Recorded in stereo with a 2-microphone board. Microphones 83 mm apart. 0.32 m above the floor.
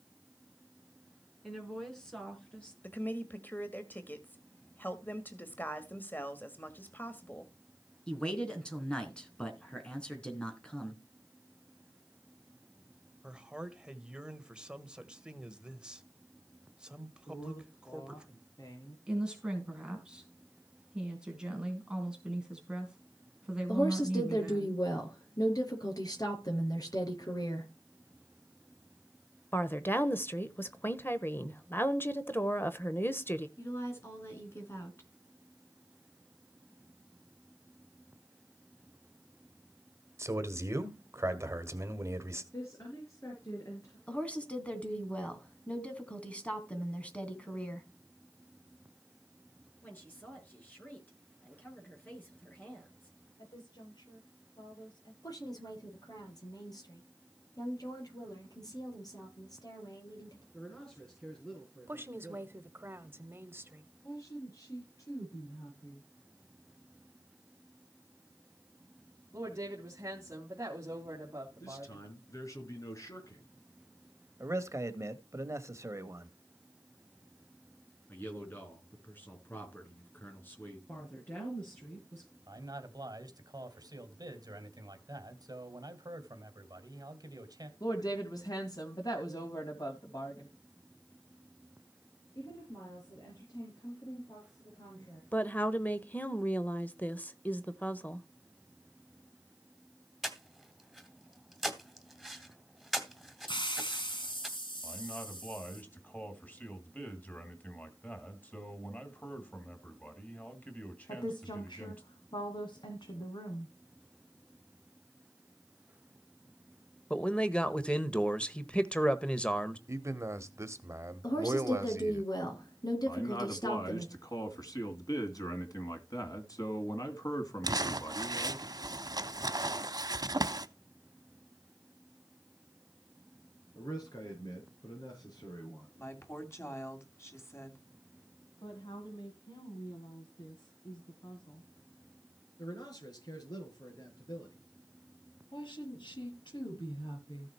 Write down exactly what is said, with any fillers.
In a voice soft as the committee procured their tickets, helped them to disguise themselves as much as possible. He waited until night, but her answer did not come. Her heart had yearned for some such thing as this. Some public Good corporate thing. In the spring, perhaps, he answered gently, almost beneath his breath. For they the horses did their duty well. No difficulty stopped them in their steady career. Farther down the street was quaint Irene, lounging at the door of her new studio. Utilize all that you give out. So it is you? Cried the herdsman when he had received this unexpected and the horses did their duty well. No difficulty stopped them in their steady career. When she saw it, she shrieked and covered her face with her hands. At this juncture, while those pushing his way through the crowds in Main Street, young George Willard concealed himself in the stairway leading to the rhinoceros cares little for pushing his way through the crowds in Main Street. Why shouldn't she too be happy? Lord David was handsome, but that was over and above the bargain. This time, there shall be no shirking. A risk, I admit, but a necessary one. A yellow doll, the personal property of Colonel Sweet. Farther down the street was... I'm not obliged to call for sealed bids or anything like that, so when I've heard from everybody, I'll give you a chance. Lord David was handsome, but that was over and above the bargain. Even if Miles had entertained comforting thoughts to the contrary. But how to make him realize this is the puzzle. I'm not obliged to call for sealed bids or anything like that, so when I've heard from everybody, I'll give you a chance to bid against... Baldos entered the room. But when they got within doors, he picked her up in his arms. Even as this man, the horses did their duty well. No difficulty stopped them. I'm not obliged to call for sealed bids or anything like that, so when I've heard from everybody, I'll... A risk, I admit, but a necessary one. My poor child, she said. But how to make him realize this is the puzzle. The rhinoceros cares little for adaptability. Why shouldn't she, too, be happy?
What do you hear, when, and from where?
1.4 s a woman speaking: centre (ahead or behind), 3.5 m; by 2.7 s 10° left (ahead or behind), 5 m
2.8 s a woman speaking: 25° left (ahead or behind), 1.8 m
8.1 s a man speaking: 10° left (ahead or behind), 3.5 m
13.2 s a man speaking: 10° right (ahead or behind), 1.3 m
17.3 s a man speaking: 45° left (ahead or behind), 7 m
19.1 s a woman speaking: 10° right (ahead or behind), 3.5 m
23.7 s a woman speaking: 50° left (ahead or behind), 4.5 m
29.5 s a woman speaking: 25° left (ahead or behind), 1.0 m
33.6 s a woman speaking: 30° left (ahead or behind), 3.5 m
40.2 s a man speaking: 35° right (ahead or behind), 1.6 m
42.5 s a woman speaking: 40° left (ahead or behind), 5.5 m
44.1 s a woman speaking: 15° left (ahead or behind), 2.5 m
49.8 s a woman speaking: 20° left (ahead or behind), 6 m
53.4 s a woman speaking: 60° left (ahead or behind), 7 m
55.2 s a woman speaking: 50° left (ahead or behind), 7 m
60.5 s a man speaking: 10° left (ahead or behind), 4.5 m
61.9 s a woman speaking: 30° right (ahead or behind), 1.2 m
64.0 s a woman speaking: 40° left (ahead or behind), 8.5 m
69.3 s a woman speaking: 35° right (ahead or behind), 3 m
71.6 s a man speaking: 40° left (ahead or behind), 4 m
74.4 s a man speaking: 35° right (ahead or behind), 1.3 m
78.1 s a man speaking: 25° left (ahead or behind), 4 m
80.9 s a woman speaking: 30° left (ahead or behind), 6.5 m
82.5 s a man speaking: 50° right (ahead or behind), 2 m
87.8 s a woman speaking: 50° left (ahead or behind), 2.5 m
92.3 s a woman speaking: 45° left (ahead or behind), 6 m
95.3 s a woman speaking: 20° left (ahead or behind), 0.9 m
100.2 s breathing: centre (ahead or behind), 2.0 m
103.5 s a hiss: 70° left (ahead or behind), 1.6 m
104.8 s a man speaking: 20° left (ahead or behind), 2.5 m
111.1 s a woman speaking: 70° left (ahead or behind), 2.5 m
117.1 s a man speaking: 15° left (ahead or behind), 1.0 m
119.9 s a man speaking: 35° right (ahead or behind), 1.2 m
121.2 s a woman speaking: 50° left (ahead or behind), 4 m
123.1 s a man speaking: 45° left (ahead or behind), 2.5 m
127.6 s crumpling: 50° right (ahead or behind), 0.8 m
133.8 s a man speaking: 50° left (ahead or behind), 5.5 m
136.0 s a woman speaking: 35° left (ahead or behind), 2.5 m
138.6 s a woman speaking: 65° left (ahead or behind), 2.5 m
142.6 s a man speaking: 50° left (ahead or behind), 6 m
145.5 s a woman speaking: 70° left (ahead or behind), 6.5 m